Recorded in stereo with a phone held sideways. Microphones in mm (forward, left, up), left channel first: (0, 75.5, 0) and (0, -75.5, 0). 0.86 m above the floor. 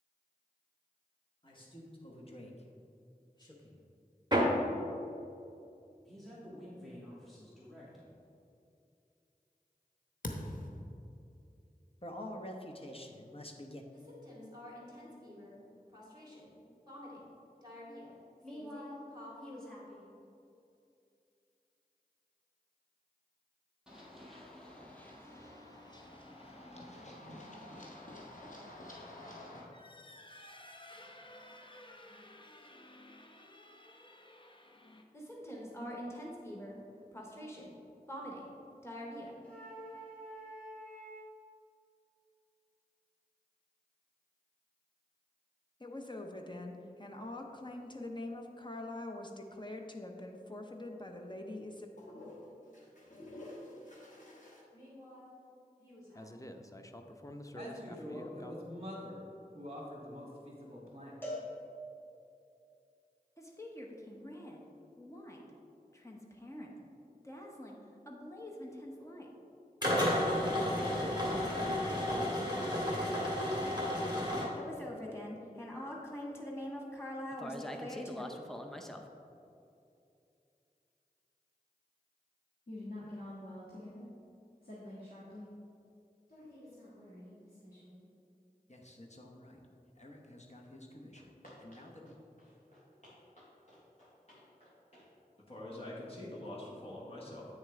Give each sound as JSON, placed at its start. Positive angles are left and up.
{"t": 1.4, "sound": "a man speaking", "side_deg": 30, "distance_m": 2.0}
{"t": 4.3, "sound": "hammering", "side_deg": -25, "distance_m": 1.0}
{"t": 6.0, "sound": "a man speaking", "side_deg": 0, "distance_m": 2.0}
{"t": 10.2, "sound": "a thud", "side_deg": 60, "distance_m": 0.7}
{"t": 12.0, "sound": "a man speaking", "side_deg": 40, "distance_m": 0.7}
{"t": 13.9, "sound": "a woman speaking", "side_deg": -25, "distance_m": 2.5}
{"t": 18.4, "sound": "a woman speaking", "side_deg": 5, "distance_m": 2.5}
{"t": 23.9, "sound": "running footsteps", "side_deg": -5, "distance_m": 1.7}
{"t": 29.7, "sound": "a squeak", "side_deg": 35, "distance_m": 0.6}
{"t": 35.1, "sound": "a woman speaking", "side_deg": 15, "distance_m": 0.9}
{"t": 39.4, "sound": "a flute", "side_deg": 10, "distance_m": 1.7}
{"t": 45.8, "sound": "a woman speaking", "side_deg": 30, "distance_m": 0.6}
{"t": 52.0, "sound": "a toilet flushing", "side_deg": 55, "distance_m": 1.3}
{"t": 54.7, "sound": "a woman speaking", "side_deg": 20, "distance_m": 2.5}
{"t": 56.1, "sound": "a man speaking", "side_deg": 20, "distance_m": 0.5}
{"t": 57.5, "sound": "a man speaking", "side_deg": -40, "distance_m": 2.0}
{"t": 61.2, "sound": "a cowbell", "side_deg": 15, "distance_m": 2.0}
{"t": 63.4, "sound": "a woman speaking", "side_deg": 20, "distance_m": 1.0}
{"t": 69.8, "sound": "a drill", "side_deg": -25, "distance_m": 1.8}
{"t": 74.5, "sound": "a woman speaking", "side_deg": 15, "distance_m": 1.2}
{"t": 77.3, "sound": "a man speaking", "side_deg": 5, "distance_m": 0.5}
{"t": 82.7, "sound": "a woman speaking", "side_deg": 65, "distance_m": 1.4}
{"t": 86.3, "sound": "a woman speaking", "side_deg": 75, "distance_m": 2.5}
{"t": 88.7, "sound": "a man speaking", "side_deg": 45, "distance_m": 1.0}
{"t": 91.2, "sound": "footsteps", "side_deg": 65, "distance_m": 3.0}
{"t": 95.4, "sound": "a man speaking", "side_deg": 40, "distance_m": 1.4}